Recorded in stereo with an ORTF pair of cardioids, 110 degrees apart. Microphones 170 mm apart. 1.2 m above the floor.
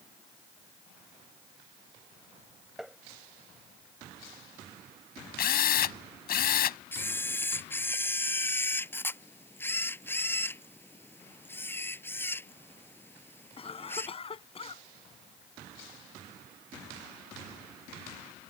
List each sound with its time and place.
2.8 s tapping: straight ahead
5.4 s a drill: 60° left
6.9 s a camera shutter: 15° left
13.6 s a cough: 35° left